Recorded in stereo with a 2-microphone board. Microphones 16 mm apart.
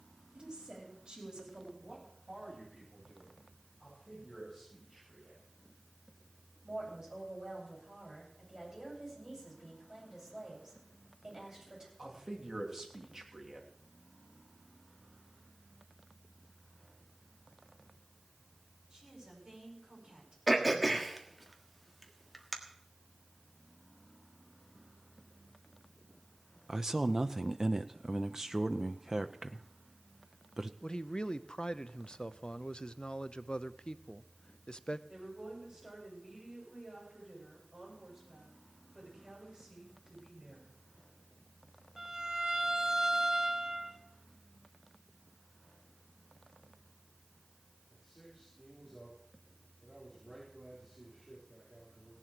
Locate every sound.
0.3 s a woman speaking: 60° right (ahead or behind), 4 m
1.8 s a man speaking: 40° right (ahead or behind), 8.5 m
3.8 s a man speaking: 40° right (ahead or behind), 7.5 m
6.7 s a woman speaking: 45° right (ahead or behind), 9 m
12.0 s a man speaking: 45° right (ahead or behind), 3 m
18.9 s a woman speaking: 65° right (ahead or behind), 6 m
20.5 s throat clearing: 5° right (ahead or behind), 1.5 m
26.7 s a man speaking: 30° right (ahead or behind), 0.6 m
30.8 s a man speaking: 70° left (ahead or behind), 0.6 m
35.1 s a woman speaking: 50° right (ahead or behind), 7.5 m
42.0 s a violin: 45° right (ahead or behind), 1.6 m
47.9 s a man speaking: 35° right (ahead or behind), 5 m